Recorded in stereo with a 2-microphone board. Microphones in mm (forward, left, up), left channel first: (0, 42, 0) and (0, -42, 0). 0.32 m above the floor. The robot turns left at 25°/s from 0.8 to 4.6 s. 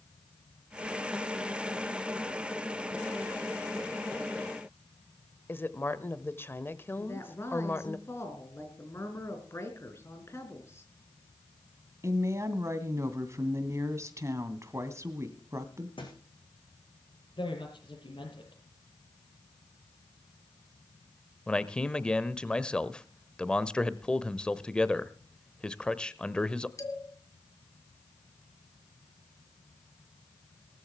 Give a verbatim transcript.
Is it Martin of the China Kilns that or rise Martin and fall like the murmur of breakers on pebbles. A man riding over from the nearest town twice a week brought the... Very much as if you meant it. When I came again to myself, the monster had pulled himself together, his crutch under his...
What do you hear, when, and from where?
5.5 s a woman speaking: 25° left (ahead or behind), 0.9 m
7.0 s a woman speaking: 30° left (ahead or behind), 4.5 m
12.0 s a woman speaking: 35° right (ahead or behind), 2 m
16.0 s a thud: 70° left (ahead or behind), 5.5 m
17.4 s a woman speaking: 70° left (ahead or behind), 7 m
21.5 s a man speaking: 10° left (ahead or behind), 0.9 m
26.8 s a man speaking: 40° left (ahead or behind), 4 m